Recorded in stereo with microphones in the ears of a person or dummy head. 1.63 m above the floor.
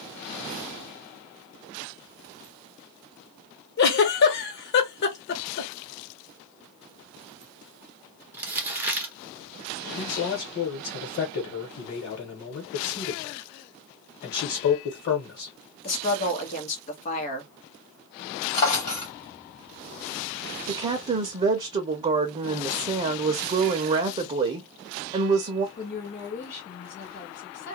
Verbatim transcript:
These last words had affected her, he made out in a moment, exceedingly, and she spoke with firmness. The struggle against the fire. The captain's vegetable garden in the sand was growing rapidly, and was one... When your narrations have had success.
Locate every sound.
3.8 s a giggle: 55° left (ahead or behind), 0.9 m
8.3 s crumpling: 10° right (ahead or behind), 0.9 m
9.9 s a man speaking: 55° left (ahead or behind), 1.1 m
15.8 s a woman speaking: 40° left (ahead or behind), 1.2 m
18.5 s a drawer: 40° left (ahead or behind), 1.8 m
20.7 s a woman speaking: 30° right (ahead or behind), 0.5 m
25.8 s a woman speaking: 50° left (ahead or behind), 1.8 m